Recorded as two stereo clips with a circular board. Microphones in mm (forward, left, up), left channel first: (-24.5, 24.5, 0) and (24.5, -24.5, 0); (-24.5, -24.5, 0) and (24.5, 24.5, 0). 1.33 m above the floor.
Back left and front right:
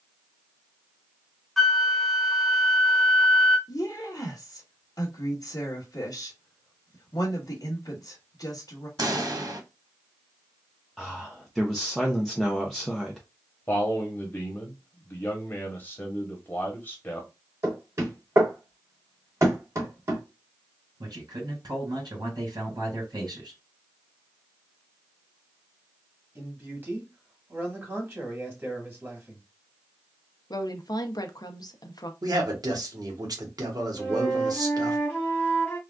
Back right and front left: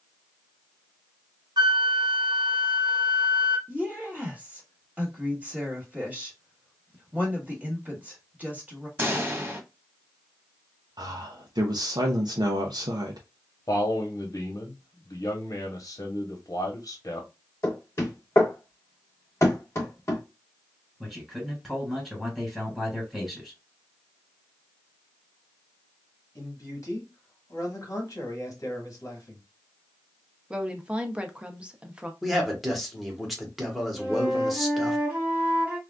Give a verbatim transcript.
Yes, agreed Sarah Fish. One of the infants just arrived. Ah, there was silence now outside. Following the demon, the young man ascended a flight of steps. But you couldn't have told much of what they felt by their faces. In beauty, or on the contrary? Asked Aramis, laughing. Rolled in fine breadcrumbs and froth. We have a destiny of which the devil has woven the stuff.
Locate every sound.
1.6 s a flute: 45° left, 0.6 m
3.7 s a woman speaking: 110° left, 1.1 m
9.0 s a pop: 20° right, 1.3 m
11.0 s a man speaking: 50° left, 0.5 m
13.7 s a man speaking: 165° right, 0.9 m
17.6 s knocking: 85° right, 1.5 m
21.0 s a man speaking: 45° right, 2 m
26.4 s a man speaking: 100° right, 1.8 m
30.5 s a woman speaking: 120° left, 0.7 m
32.2 s a man speaking: 45° right, 1.2 m
34.0 s a flute: 95° left, 1.3 m